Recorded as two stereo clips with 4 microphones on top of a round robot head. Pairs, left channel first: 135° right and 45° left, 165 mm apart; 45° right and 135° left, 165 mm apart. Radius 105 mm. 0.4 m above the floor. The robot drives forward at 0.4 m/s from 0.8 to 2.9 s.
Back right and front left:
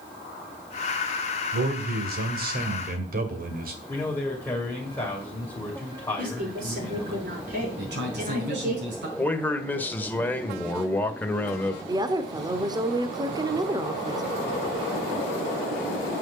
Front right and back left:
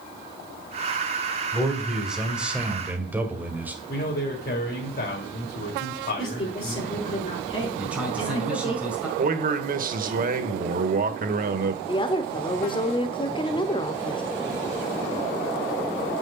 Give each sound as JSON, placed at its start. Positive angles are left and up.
{"t": 1.5, "sound": "a man speaking", "azimuth_deg": 45, "distance_m": 2.5}
{"t": 3.9, "sound": "a man speaking", "azimuth_deg": -60, "distance_m": 2.5}
{"t": 6.2, "sound": "a woman speaking", "azimuth_deg": 15, "distance_m": 5.5}
{"t": 7.8, "sound": "a man speaking", "azimuth_deg": 50, "distance_m": 4.0}
{"t": 9.2, "sound": "a man speaking", "azimuth_deg": 150, "distance_m": 1.4}
{"t": 11.9, "sound": "a woman speaking", "azimuth_deg": -5, "distance_m": 1.1}